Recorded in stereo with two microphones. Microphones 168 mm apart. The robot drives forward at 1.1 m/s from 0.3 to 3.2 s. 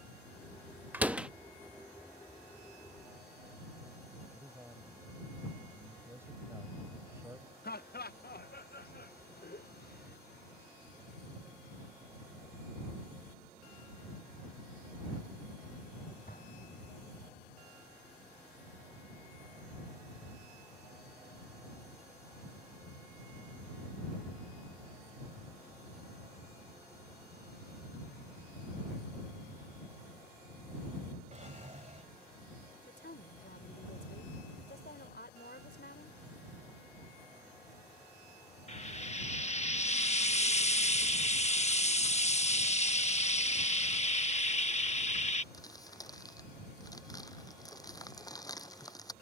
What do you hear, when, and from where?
0.9 s a door slam: 10° right (ahead or behind); by 1.3 s 5° right (ahead or behind)
4.3 s a man speaking: 15° right (ahead or behind)
7.6 s laughter: 70° left (ahead or behind)
16.3 s an explosion: 55° left (ahead or behind)
31.3 s a drawer: 45° right (ahead or behind)
32.9 s a woman speaking: 80° left
38.7 s frying: 40° left (ahead or behind)
45.5 s crumpling: 20° left (ahead or behind)